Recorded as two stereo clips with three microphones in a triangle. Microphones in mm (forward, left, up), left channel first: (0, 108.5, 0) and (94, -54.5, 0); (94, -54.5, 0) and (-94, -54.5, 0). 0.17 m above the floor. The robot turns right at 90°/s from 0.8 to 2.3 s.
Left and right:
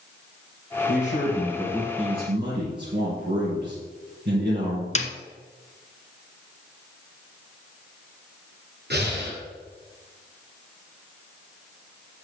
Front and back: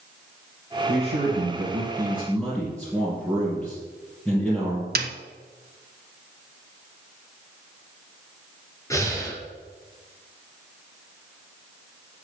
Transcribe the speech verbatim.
He assured me that with these muddy swamp roads, and in our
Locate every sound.
0.9 s a man speaking: 150° left, 3.5 m; by 4.8 s 85° right, 3.5 m
5.0 s a snare drum: 165° left, 1.0 m
8.9 s breathing: 75° right, 3 m